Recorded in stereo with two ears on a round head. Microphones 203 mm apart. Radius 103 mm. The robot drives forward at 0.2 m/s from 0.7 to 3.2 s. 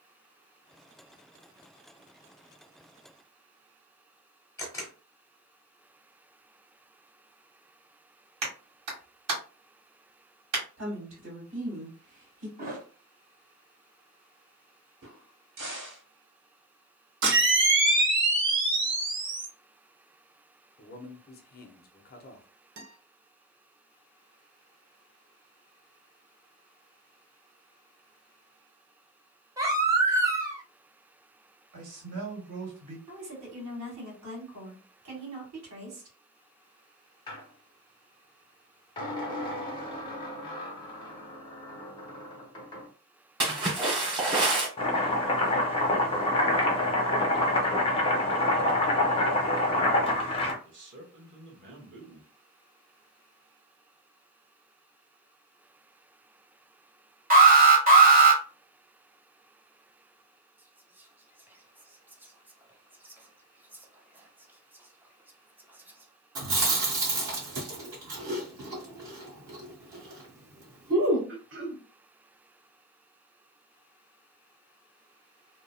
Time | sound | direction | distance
4.6 | a camera shutter | 15° left (ahead or behind) | 1.2 m
8.4 | a clap | 80° right | 1.6 m
10.8 | a woman speaking | 70° right (ahead or behind) | 1.8 m
12.6 | a thud | 35° right (ahead or behind) | 1.2 m
15.0 | a crack | 75° right (ahead or behind) | 1.7 m
17.2 | a camera shutter | 60° right (ahead or behind) | 1.2 m
20.8 | a man speaking | 45° left (ahead or behind) | 0.7 m
22.8 | a guitar | 55° right (ahead or behind) | 0.8 m
29.6 | a baby crying | 15° right (ahead or behind) | 0.5 m
31.7 | a man speaking | 85° right | 1.7 m
33.1 | a woman speaking | 85° right | 1.7 m
37.3 | a squeak | 20° left (ahead or behind) | 0.8 m
43.4 | a splash | 20° right (ahead or behind) | 0.9 m
44.8 | chopping | 25° left (ahead or behind) | 0.7 m
50.6 | a man speaking | 55° right (ahead or behind) | 1.2 m
57.3 | an alarm | 40° right (ahead or behind) | 1.2 m
60.6 | whispering | 10° right (ahead or behind) | 0.6 m
66.3 | chewing | 60° right (ahead or behind) | 1.6 m
71.3 | throat clearing | 55° right (ahead or behind) | 1.5 m